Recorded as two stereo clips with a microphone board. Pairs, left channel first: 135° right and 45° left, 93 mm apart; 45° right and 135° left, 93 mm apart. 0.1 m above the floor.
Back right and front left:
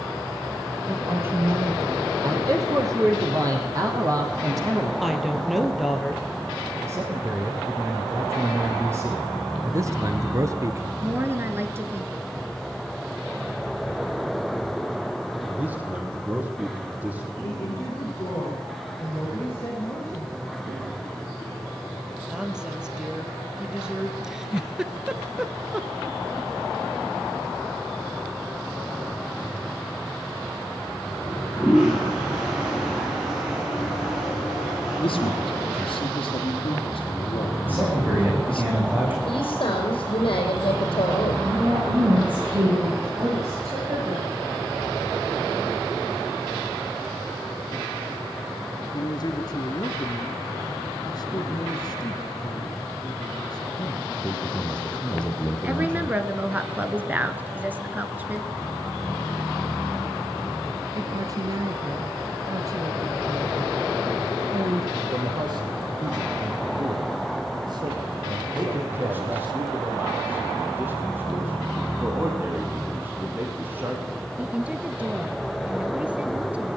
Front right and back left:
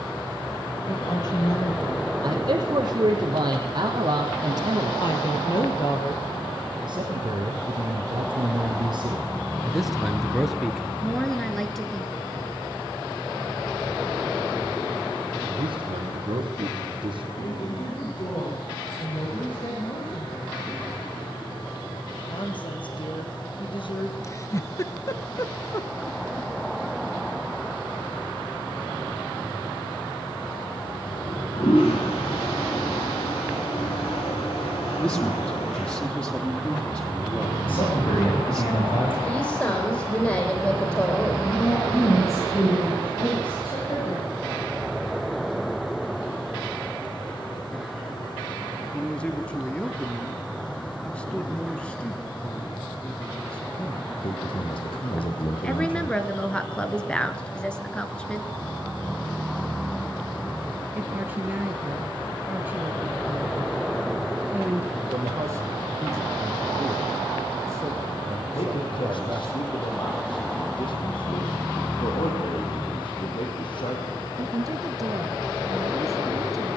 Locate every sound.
0.9 s a woman speaking: 15° right, 3 m
2.2 s a man speaking: 95° left, 4.5 m
5.0 s a woman speaking: 45° right, 2.5 m
6.8 s a man speaking: 105° left, 4 m
9.6 s a man speaking: 50° left, 1.3 m
11.0 s a woman speaking: 35° left, 1.5 m
15.4 s a man speaking: 120° left, 4 m
17.4 s a woman speaking: 70° right, 8 m
22.3 s a woman speaking: 35° right, 2.5 m
24.2 s a giggle: 35° right, 0.7 m
31.1 s a toilet flushing: 40° right, 8 m
35.0 s a man speaking: 125° right, 3.5 m
37.6 s a man speaking: 25° right, 8 m
39.2 s a woman speaking: 115° right, 4.5 m
41.5 s a woman speaking: 10° left, 9.5 m
43.0 s a woman speaking: 10° right, 9.5 m
48.9 s a man speaking: 120° right, 1.8 m
54.2 s a man speaking: 55° right, 3.5 m
55.6 s a woman speaking: 10° left, 1.3 m
61.0 s a woman speaking: 70° left, 2 m
65.0 s a man speaking: 80° left, 4 m
68.5 s a man speaking: 25° right, 3.5 m
74.4 s a woman speaking: 115° left, 1.4 m